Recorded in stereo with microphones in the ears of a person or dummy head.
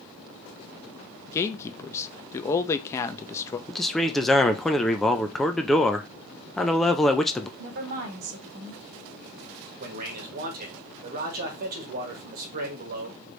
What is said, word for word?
gatekeepers do all they can to destroy. He just raised his arm and pointed the revolver toward the door, on a level at which the... Never mind, Sipon. When rain is wanted, the Rajah fetches water from the spring below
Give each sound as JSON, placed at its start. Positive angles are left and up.
{"t": 1.3, "sound": "a man speaking", "side_deg": 15, "distance_m": 0.6}
{"t": 3.7, "sound": "a man speaking", "side_deg": 5, "distance_m": 0.6}
{"t": 7.6, "sound": "a woman speaking", "side_deg": -65, "distance_m": 1.4}
{"t": 9.8, "sound": "a man speaking", "side_deg": -45, "distance_m": 1.3}